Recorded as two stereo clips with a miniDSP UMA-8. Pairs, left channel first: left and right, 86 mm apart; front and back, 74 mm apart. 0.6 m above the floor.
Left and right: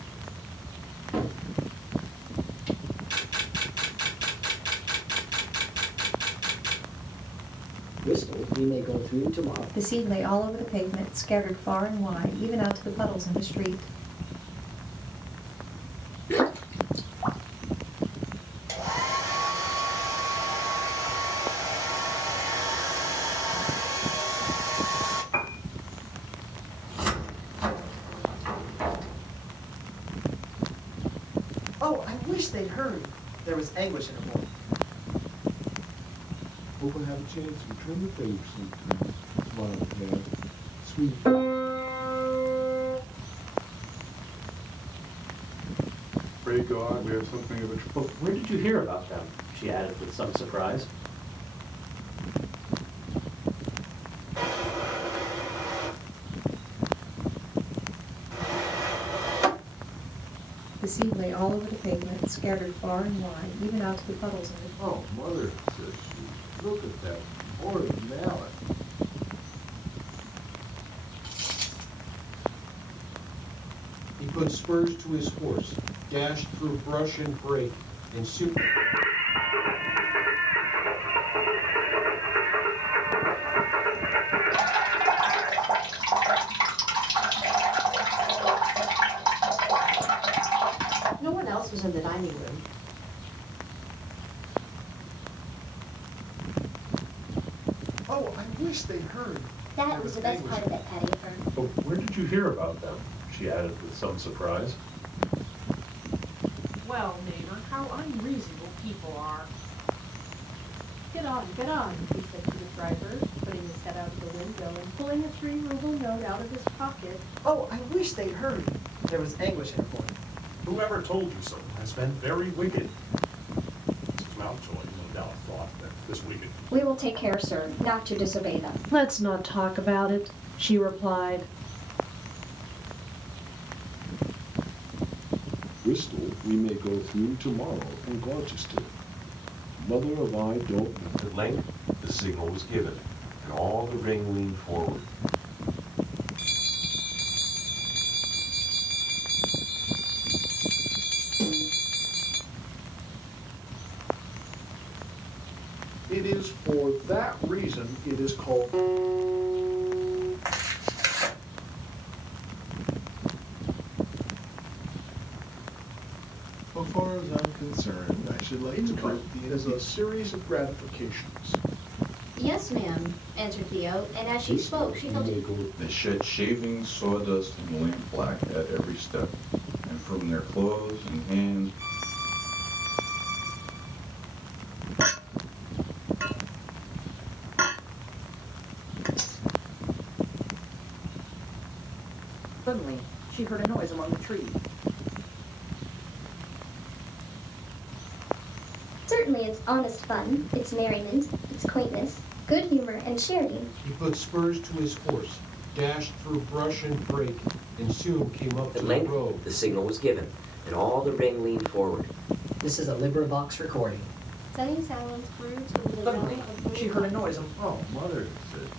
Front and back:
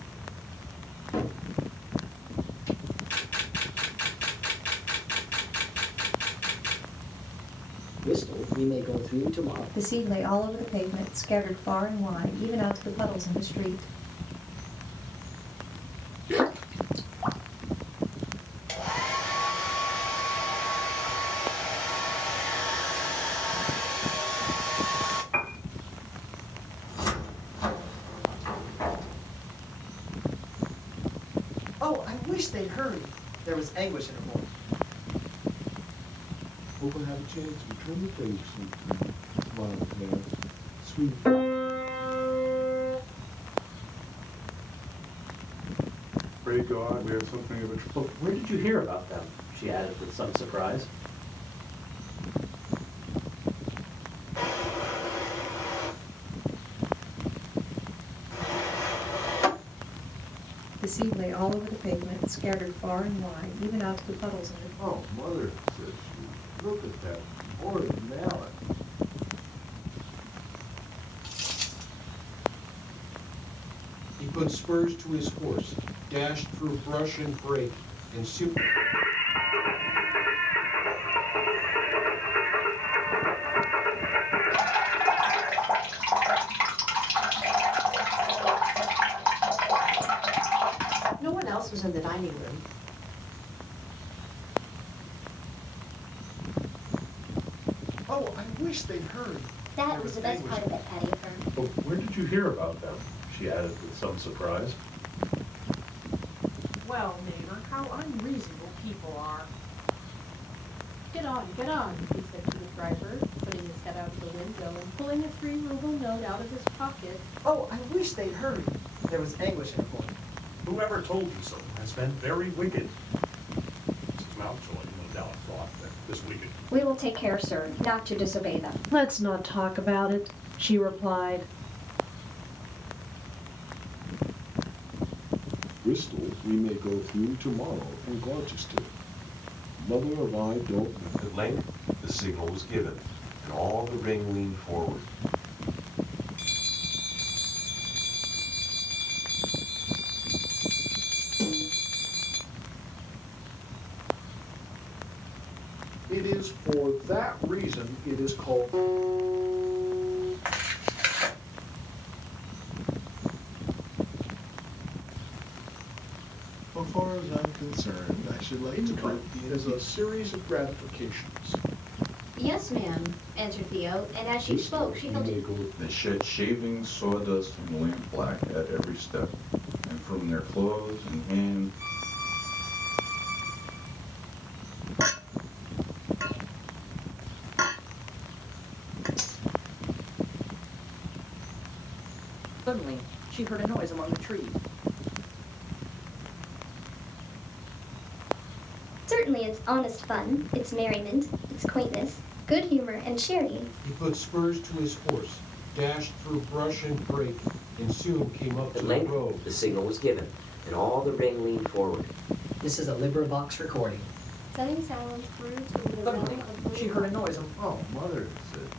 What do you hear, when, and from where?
1.1 s a cupboard door: 25° right, 1.5 m
3.1 s a camera shutter: 65° right, 1.1 m
8.0 s a man speaking: 70° left, 0.8 m
9.7 s a woman speaking: 5° right, 0.9 m
16.3 s a splash: 130° left, 0.7 m
18.7 s a hair dryer: 70° right, 0.8 m
25.3 s a piano: 70° left, 0.8 m
26.8 s a cupboard door: 20° right, 1.1 m
31.8 s a man speaking: 100° right, 1.9 m
36.8 s a man speaking: 125° left, 1.2 m
41.2 s a piano: 80° right, 1.6 m
46.5 s a man speaking: 140° right, 0.8 m
48.0 s a man speaking: 165° right, 0.9 m
54.4 s a drawer: 45° right, 1.3 m
60.8 s a woman speaking: 90° left, 1.2 m
64.8 s a man speaking: 100° right, 2 m
71.2 s crumpling: 85° right, 1.8 m
74.2 s a man speaking: 95° right, 1.9 m
78.6 s singing: 60° right, 1.1 m
84.5 s dripping: 110° right, 1.2 m
91.2 s a woman speaking: 85° right, 1.9 m
98.1 s a man speaking: 75° right, 1.0 m
99.8 s a woman speaking: 80° right, 1.9 m
101.6 s a man speaking: 55° right, 1.8 m
106.8 s a woman speaking: 25° right, 1.5 m
111.1 s a woman speaking: 65° right, 0.9 m
117.4 s a man speaking: 150° right, 1.4 m
120.7 s a man speaking: 120° right, 1.5 m
126.7 s a woman speaking: 75° right, 1.3 m
128.9 s a woman speaking: 145° right, 0.6 m
135.8 s a man speaking: 150° right, 0.6 m
141.2 s a man speaking: 95° right, 2.0 m
146.4 s a bell: 30° left, 0.6 m
151.4 s a snare drum: 75° right, 1.5 m
156.1 s a man speaking: 145° right, 1.4 m
158.7 s a guitar: 170° right, 0.7 m
160.4 s tearing paper: 115° right, 0.8 m
166.7 s a man speaking: 95° left, 1.3 m
168.7 s a man speaking: 140° left, 0.9 m
172.4 s a woman speaking: 110° right, 1.7 m
174.4 s a man speaking: 120° left, 0.8 m
175.8 s a man speaking: 30° right, 1.2 m
181.8 s a violin: 135° right, 0.6 m
185.0 s a clink: 145° right, 0.5 m
189.2 s a dropped coin: 100° right, 1.7 m
192.7 s a man speaking: 85° left, 0.7 m
199.1 s a woman speaking: 90° left, 0.9 m
203.8 s a man speaking: 25° right, 1.7 m
208.7 s a man speaking: 25° right, 1.4 m
212.6 s a man speaking: 105° right, 1.8 m
214.5 s a woman speaking: 150° right, 1.0 m
216.1 s a man speaking: 30° right, 1.2 m
217.6 s a man speaking: 90° right, 2 m